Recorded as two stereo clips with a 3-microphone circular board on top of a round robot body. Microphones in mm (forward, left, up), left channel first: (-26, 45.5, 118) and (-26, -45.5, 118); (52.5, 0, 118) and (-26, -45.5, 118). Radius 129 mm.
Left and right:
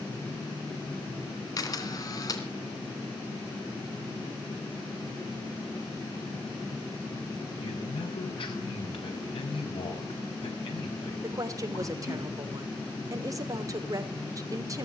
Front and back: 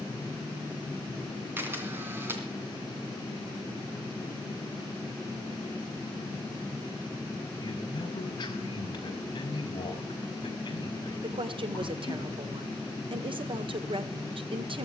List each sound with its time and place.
1.6 s a camera shutter: 140° left, 3 m
7.6 s a man speaking: 70° left, 5.5 m
11.2 s a woman speaking: 140° right, 2 m